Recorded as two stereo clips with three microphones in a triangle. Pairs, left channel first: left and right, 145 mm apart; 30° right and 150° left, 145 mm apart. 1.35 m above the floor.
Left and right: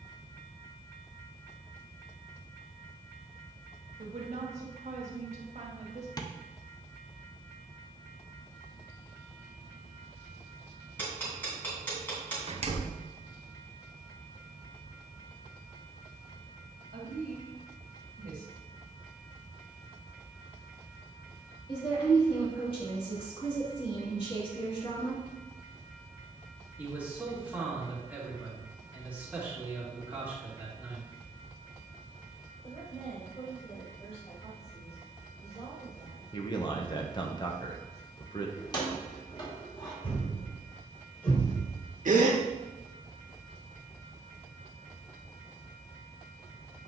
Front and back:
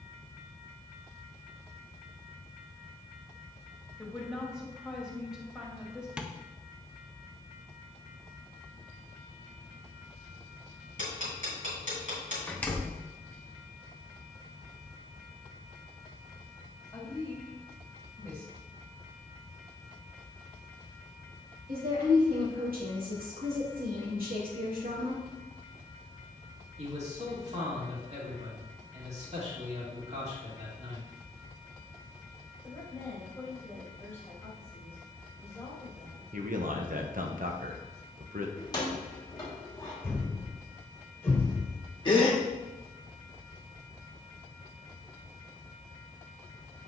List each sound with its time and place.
4.0 s a woman speaking: 125° right, 2 m
6.2 s tapping: 75° left, 0.7 m
11.0 s ticking: 165° left, 3 m
12.5 s a door slam: 110° right, 0.9 m
16.9 s a woman speaking: 95° right, 1.9 m
21.7 s a woman speaking: 140° left, 2.5 m
26.8 s a man speaking: 170° right, 2.5 m
32.6 s a woman speaking: 45° left, 2.5 m
36.3 s a man speaking: 145° left, 1.0 m
38.6 s keys jangling: 30° left, 1.6 m
40.0 s a thud: 45° left, 3 m
42.0 s a gasp: 80° right, 1.3 m